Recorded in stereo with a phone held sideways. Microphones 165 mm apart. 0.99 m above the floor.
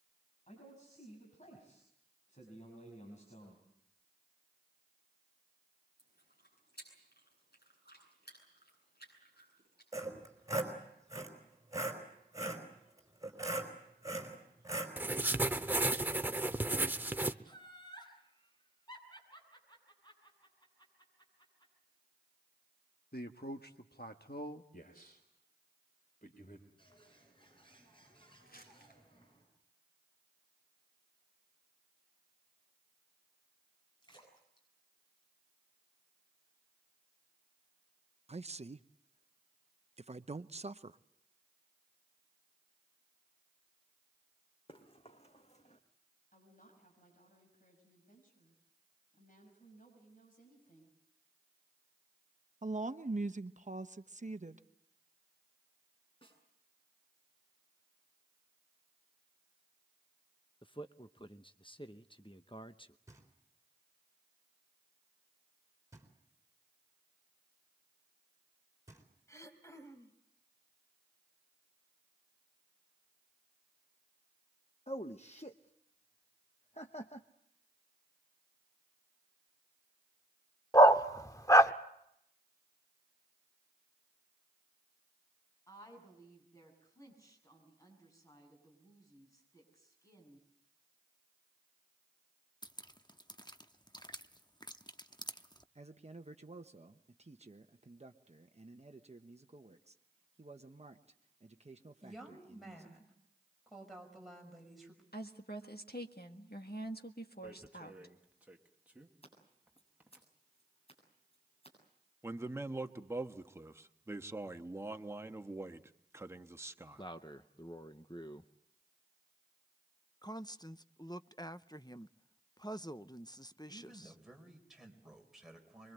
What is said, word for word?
"I don't see the place," said the young lady on the stone. They approached the plateau. Yes, but you had... I see. If I don't suffer. I would not have my daughter encourage an adventurer, a man of whom nobody knows anything. A long and musing pause succeeded. The foot were put into the city to be a guard to it. Holy shit! I believe they're clinched on the underside of the Wuzu's thick skin. As a piano virtuoso, a teacher, a conductor, and an editor of musical works, he was a marked educational factor Young in man, music. Called out the landlady's report. As the breath is taken, your hands will be forced out. Take two. When the men looked above the cliffs, they saw a long line of white cutting the sky. Louder, the roaring grew. Constance looked after him, puzzled and suspicious. Even the very tent ropes had acquired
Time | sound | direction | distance
0.5 | a man speaking | 45° left (ahead or behind) | 5.5 m
6.0 | chewing | 75° left (ahead or behind) | 9 m
9.9 | sawing | 20° right (ahead or behind) | 4.5 m
15.0 | writing | 10° right (ahead or behind) | 0.7 m
17.4 | laughter | 25° left (ahead or behind) | 8.5 m
23.1 | a man speaking | 70° left (ahead or behind) | 1.2 m
24.7 | a man speaking | 65° left (ahead or behind) | 3.5 m
26.8 | a bird | 30° left (ahead or behind) | 8 m
28.4 | crumpling | 70° left (ahead or behind) | 5 m
34.0 | a splash | 25° left (ahead or behind) | 8 m
38.3 | a man speaking | 40° right (ahead or behind) | 0.6 m
44.7 | running footsteps | 35° left (ahead or behind) | 3 m
46.3 | a woman speaking | 55° left (ahead or behind) | 6.5 m
52.6 | a woman speaking | 45° right (ahead or behind) | 1.0 m
56.2 | a snare drum | 30° left (ahead or behind) | 6.5 m
60.6 | a man speaking | 30° left (ahead or behind) | 0.7 m
63.1 | knocking | 20° right (ahead or behind) | 4 m
69.3 | throat clearing | 15° left (ahead or behind) | 2.5 m
74.9 | a man speaking | 40° left (ahead or behind) | 0.8 m
80.7 | a dog barking | 20° left (ahead or behind) | 0.8 m
85.7 | a woman speaking | 20° left (ahead or behind) | 7.5 m
92.6 | dripping | 25° left (ahead or behind) | 0.7 m
95.8 | a man speaking | 40° right (ahead or behind) | 1.0 m
102.0 | a woman speaking | centre (ahead or behind) | 5.5 m
105.1 | a woman speaking | 70° left (ahead or behind) | 1.7 m
107.4 | tearing paper | 10° right (ahead or behind) | 1.8 m
109.2 | scissors | 35° left (ahead or behind) | 7.5 m
112.2 | a man speaking | 15° right (ahead or behind) | 1.1 m
117.0 | a man speaking | 25° left (ahead or behind) | 0.7 m
120.2 | a woman speaking | 25° left (ahead or behind) | 0.5 m
123.7 | a man speaking | centre (ahead or behind) | 4 m